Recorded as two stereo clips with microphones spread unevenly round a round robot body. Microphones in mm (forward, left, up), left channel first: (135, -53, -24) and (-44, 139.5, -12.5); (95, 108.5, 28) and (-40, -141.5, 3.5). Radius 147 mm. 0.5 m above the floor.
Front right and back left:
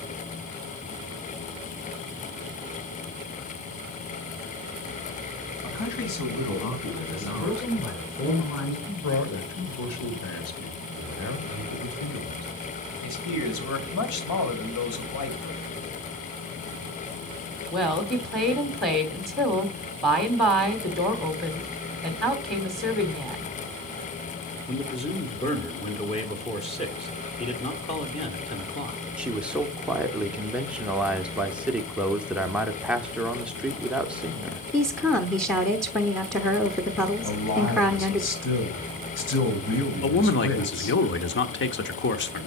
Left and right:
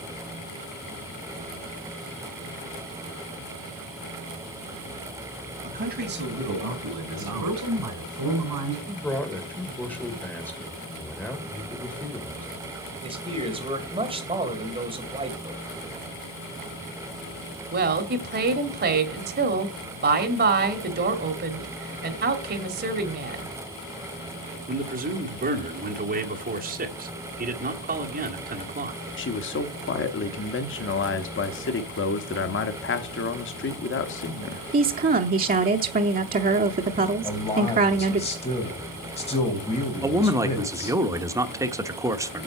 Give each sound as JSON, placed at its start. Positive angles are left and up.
{"t": 5.6, "sound": "a man speaking", "azimuth_deg": -55, "distance_m": 3.0}
{"t": 7.1, "sound": "a man speaking", "azimuth_deg": -100, "distance_m": 4.0}
{"t": 8.9, "sound": "a man speaking", "azimuth_deg": -25, "distance_m": 2.0}
{"t": 13.0, "sound": "a man speaking", "azimuth_deg": -50, "distance_m": 2.5}
{"t": 17.7, "sound": "a woman speaking", "azimuth_deg": -135, "distance_m": 1.4}
{"t": 24.7, "sound": "a man speaking", "azimuth_deg": -100, "distance_m": 1.5}
{"t": 29.2, "sound": "a man speaking", "azimuth_deg": 45, "distance_m": 0.9}
{"t": 34.7, "sound": "a woman speaking", "azimuth_deg": -130, "distance_m": 0.8}
{"t": 37.2, "sound": "a man speaking", "azimuth_deg": -10, "distance_m": 3.5}
{"t": 40.0, "sound": "a man speaking", "azimuth_deg": -50, "distance_m": 0.9}